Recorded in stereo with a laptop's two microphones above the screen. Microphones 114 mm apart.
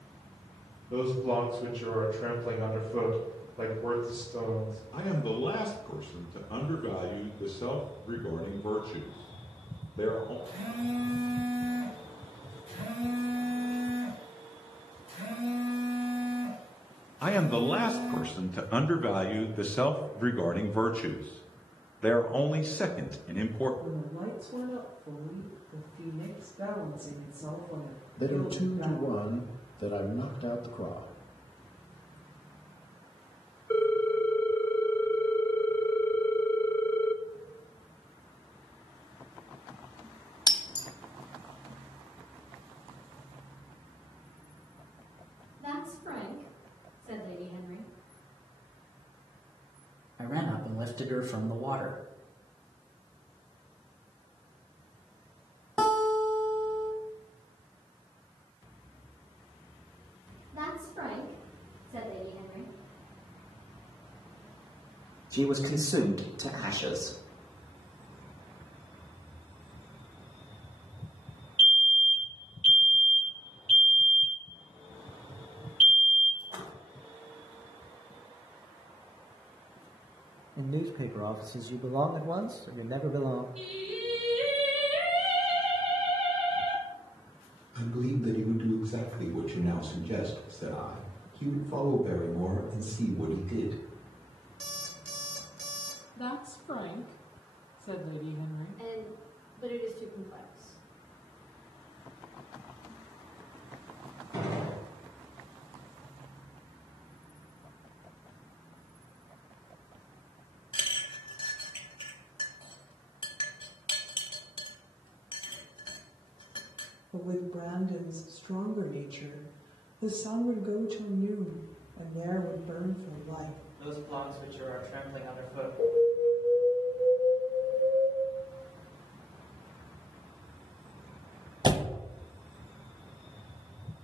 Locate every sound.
0.9 s a man speaking: 75° right (ahead or behind), 2.5 m
4.9 s a man speaking: 40° left (ahead or behind), 0.9 m
10.4 s a phone buzzing: 60° right (ahead or behind), 2 m
17.2 s a man speaking: 15° left (ahead or behind), 0.6 m
23.8 s a woman speaking: 55° right (ahead or behind), 1.2 m
28.2 s a man speaking: 50° left (ahead or behind), 0.8 m
33.7 s a ringtone: 20° left (ahead or behind), 0.6 m
40.5 s breaking glass: 40° left (ahead or behind), 0.7 m
45.6 s a woman speaking: 70° right (ahead or behind), 2.5 m
50.2 s a man speaking: 30° right (ahead or behind), 1.0 m
55.8 s a guitar: centre (ahead or behind), 1.5 m
60.5 s a woman speaking: 65° right (ahead or behind), 2 m
65.3 s a man speaking: 30° right (ahead or behind), 1.3 m
71.6 s a fire alarm: 60° right (ahead or behind), 3 m
76.4 s a splash: 50° right (ahead or behind), 1.1 m
80.6 s a man speaking: 35° right (ahead or behind), 0.5 m
83.6 s singing: 80° right, 1.9 m
87.8 s a man speaking: 60° right (ahead or behind), 2.5 m
94.6 s an alarm clock: 75° right (ahead or behind), 1.3 m
96.2 s a woman speaking: 50° left (ahead or behind), 0.7 m
98.8 s a woman speaking: 30° right (ahead or behind), 3 m
104.3 s a gunshot: 40° right (ahead or behind), 2 m
110.7 s a clink: 50° left (ahead or behind), 1.0 m
117.1 s a woman speaking: 50° right (ahead or behind), 1.3 m
123.8 s a man speaking: 45° right (ahead or behind), 2.5 m
125.8 s an alarm: 75° right (ahead or behind), 3.5 m
131.6 s a door slam: 40° right (ahead or behind), 0.7 m